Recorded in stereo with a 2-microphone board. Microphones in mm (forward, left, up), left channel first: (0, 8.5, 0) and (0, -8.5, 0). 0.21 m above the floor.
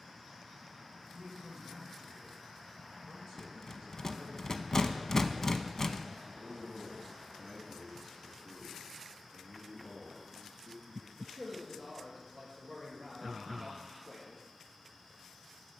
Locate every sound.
1.1 s a man speaking: 35° left (ahead or behind), 3 m
3.4 s a rattle: 30° left (ahead or behind), 0.6 m
6.2 s a man speaking: 15° left (ahead or behind), 1.9 m
11.2 s a man speaking: 30° left (ahead or behind), 3.5 m